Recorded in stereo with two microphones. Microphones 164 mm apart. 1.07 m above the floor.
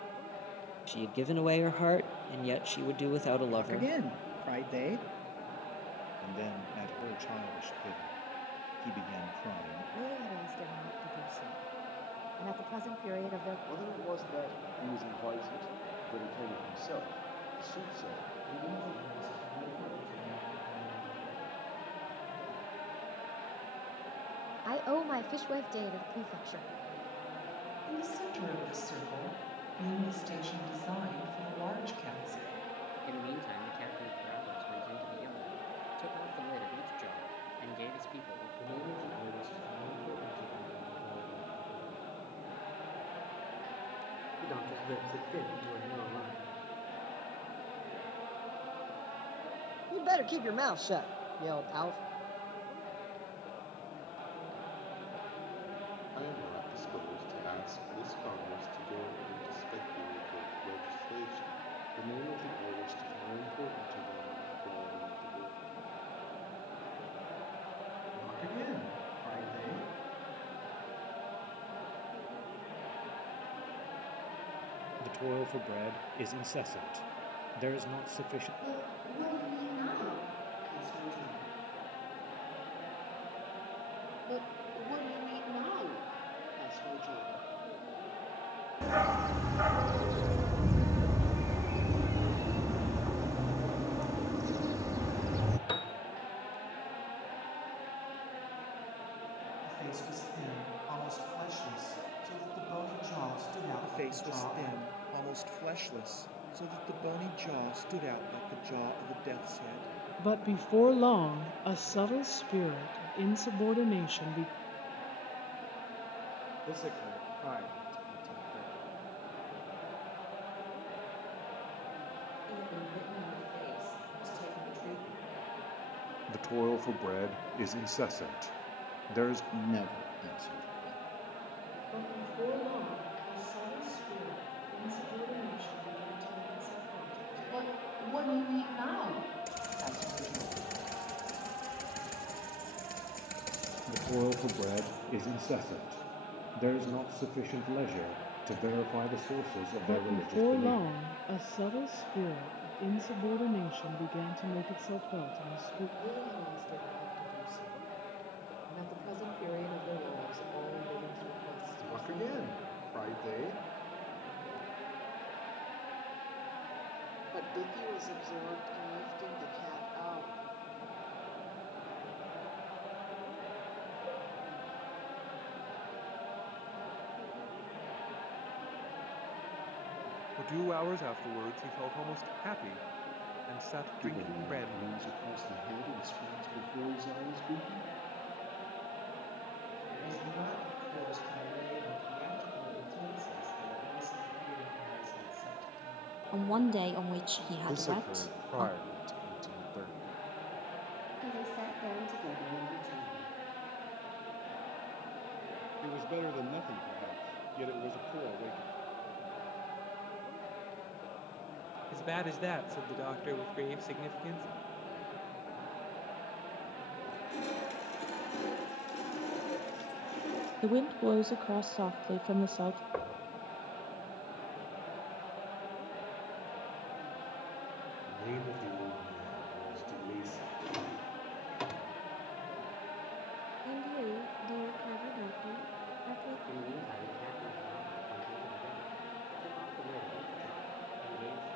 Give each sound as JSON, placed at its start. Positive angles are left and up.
{"t": 0.9, "sound": "a man speaking", "side_deg": 45, "distance_m": 0.7}
{"t": 3.5, "sound": "a man speaking", "side_deg": -65, "distance_m": 1.2}
{"t": 6.2, "sound": "a man speaking", "side_deg": 45, "distance_m": 1.3}
{"t": 9.9, "sound": "a woman speaking", "side_deg": -15, "distance_m": 1.1}
{"t": 13.7, "sound": "a man speaking", "side_deg": 25, "distance_m": 2.5}
{"t": 18.5, "sound": "a man speaking", "side_deg": -25, "distance_m": 9.0}
{"t": 24.6, "sound": "a woman speaking", "side_deg": -25, "distance_m": 0.9}
{"t": 27.8, "sound": "a woman speaking", "side_deg": 0, "distance_m": 6.5}
{"t": 33.1, "sound": "a man speaking", "side_deg": 75, "distance_m": 1.3}
{"t": 38.6, "sound": "a man speaking", "side_deg": 65, "distance_m": 3.0}
{"t": 44.4, "sound": "a man speaking", "side_deg": 10, "distance_m": 3.5}
{"t": 49.9, "sound": "a man speaking", "side_deg": -25, "distance_m": 0.6}
{"t": 56.1, "sound": "a man speaking", "side_deg": 35, "distance_m": 3.0}
{"t": 62.0, "sound": "a man speaking", "side_deg": 55, "distance_m": 3.0}
{"t": 68.2, "sound": "a man speaking", "side_deg": 15, "distance_m": 6.5}
{"t": 75.0, "sound": "a man speaking", "side_deg": -55, "distance_m": 0.7}
{"t": 78.6, "sound": "a woman speaking", "side_deg": -80, "distance_m": 8.5}
{"t": 84.3, "sound": "a woman speaking", "side_deg": -50, "distance_m": 3.5}
{"t": 88.8, "sound": "a dog barking", "side_deg": -20, "distance_m": 0.5}
{"t": 95.7, "sound": "a piano", "side_deg": 30, "distance_m": 1.3}
{"t": 99.7, "sound": "a man speaking", "side_deg": 25, "distance_m": 7.0}
{"t": 103.8, "sound": "a man speaking", "side_deg": -70, "distance_m": 0.7}
{"t": 110.2, "sound": "a woman speaking", "side_deg": 40, "distance_m": 0.7}
{"t": 116.7, "sound": "a man speaking", "side_deg": -5, "distance_m": 1.8}
{"t": 122.5, "sound": "a woman speaking", "side_deg": 65, "distance_m": 4.0}
{"t": 126.3, "sound": "a man speaking", "side_deg": 20, "distance_m": 1.1}
{"t": 129.5, "sound": "a man speaking", "side_deg": 55, "distance_m": 1.3}
{"t": 131.9, "sound": "a woman speaking", "side_deg": -35, "distance_m": 4.5}
{"t": 137.5, "sound": "a woman speaking", "side_deg": -5, "distance_m": 6.5}
{"t": 139.5, "sound": "typing on a keyboard", "side_deg": 65, "distance_m": 5.0}
{"t": 143.9, "sound": "a man speaking", "side_deg": -50, "distance_m": 1.4}
{"t": 149.8, "sound": "a woman speaking", "side_deg": 50, "distance_m": 0.6}
{"t": 156.0, "sound": "a woman speaking", "side_deg": 50, "distance_m": 3.0}
{"t": 161.8, "sound": "a man speaking", "side_deg": 20, "distance_m": 2.0}
{"t": 167.3, "sound": "a woman speaking", "side_deg": -25, "distance_m": 2.5}
{"t": 174.1, "sound": "a cowbell", "side_deg": -10, "distance_m": 7.0}
{"t": 180.4, "sound": "a man speaking", "side_deg": -15, "distance_m": 0.5}
{"t": 183.9, "sound": "a man speaking", "side_deg": -60, "distance_m": 1.8}
{"t": 189.9, "sound": "a woman speaking", "side_deg": -75, "distance_m": 6.0}
{"t": 196.3, "sound": "a woman speaking", "side_deg": -30, "distance_m": 0.9}
{"t": 197.7, "sound": "a man speaking", "side_deg": -25, "distance_m": 0.9}
{"t": 201.2, "sound": "a woman speaking", "side_deg": -20, "distance_m": 3.0}
{"t": 205.8, "sound": "a man speaking", "side_deg": -50, "distance_m": 0.9}
{"t": 211.9, "sound": "a man speaking", "side_deg": 0, "distance_m": 1.3}
{"t": 217.0, "sound": "crushing", "side_deg": 40, "distance_m": 5.0}
{"t": 220.6, "sound": "a woman speaking", "side_deg": -30, "distance_m": 0.8}
{"t": 222.9, "sound": "knocking", "side_deg": 0, "distance_m": 3.0}
{"t": 228.1, "sound": "a man speaking", "side_deg": 85, "distance_m": 3.0}
{"t": 230.6, "sound": "a drawer", "side_deg": -5, "distance_m": 1.5}
{"t": 233.7, "sound": "a woman speaking", "side_deg": -60, "distance_m": 1.1}
{"t": 236.5, "sound": "a man speaking", "side_deg": -5, "distance_m": 3.0}